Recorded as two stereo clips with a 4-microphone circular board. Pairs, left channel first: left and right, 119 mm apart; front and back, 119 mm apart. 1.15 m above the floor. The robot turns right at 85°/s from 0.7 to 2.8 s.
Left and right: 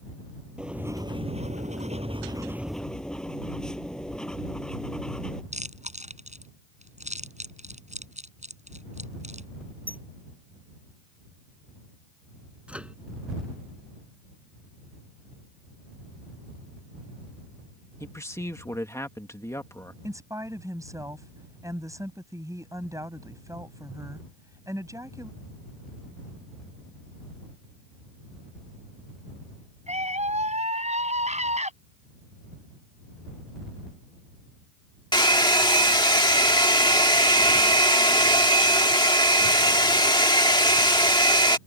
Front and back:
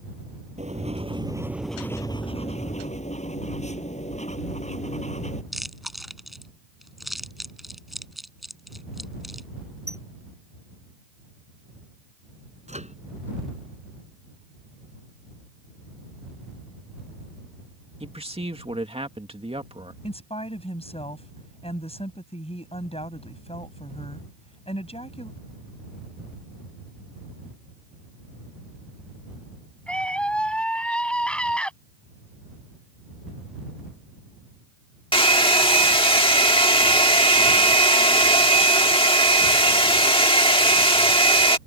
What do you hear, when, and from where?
0.6 s writing: 175° right; by 5.4 s 5° left
5.5 s chewing: 90° right
9.9 s a squeak: 150° right
12.7 s a microwave: 170° right
18.0 s a man speaking: 155° left
20.0 s a woman speaking: 30° right
29.9 s a scream: 80° right
35.1 s a hair dryer: 40° left